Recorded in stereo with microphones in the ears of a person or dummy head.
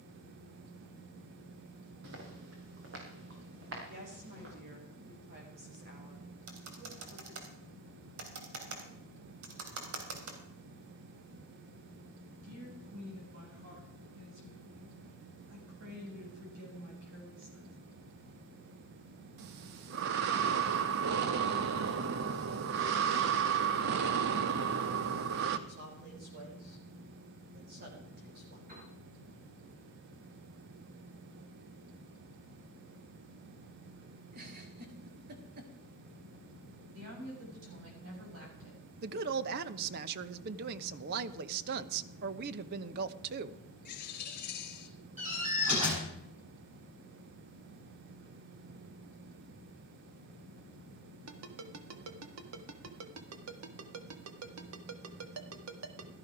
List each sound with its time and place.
2.0 s footsteps: 65° right (ahead or behind), 2.5 m
3.9 s a woman speaking: 60° right (ahead or behind), 6 m
6.5 s typing on a keyboard: 80° right, 3 m
12.4 s a woman speaking: 75° right (ahead or behind), 7.5 m
19.4 s breathing: 65° right (ahead or behind), 1.0 m
25.7 s a man speaking: 55° right (ahead or behind), 5 m
28.7 s a piano: 50° right (ahead or behind), 7 m
34.3 s a giggle: 55° right (ahead or behind), 1.6 m
36.9 s a woman speaking: 75° right (ahead or behind), 6.5 m
39.0 s a woman speaking: 50° right (ahead or behind), 0.9 m
43.9 s a bird: 50° left (ahead or behind), 1.5 m
45.2 s a door slam: 40° right (ahead or behind), 6 m
51.3 s a ringtone: 90° right, 1.5 m